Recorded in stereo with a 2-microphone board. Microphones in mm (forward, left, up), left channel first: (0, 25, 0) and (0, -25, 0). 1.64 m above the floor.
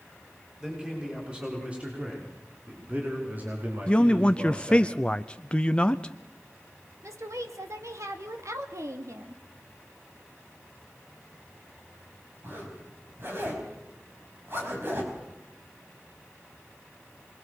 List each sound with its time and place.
0.6 s a man speaking: 15° right (ahead or behind), 6.5 m; by 4.9 s 55° right (ahead or behind), 4 m
3.9 s a man speaking: 20° left (ahead or behind), 0.6 m
7.0 s a woman speaking: 75° right (ahead or behind), 2.5 m
12.4 s a zipper: 45° right (ahead or behind), 4.5 m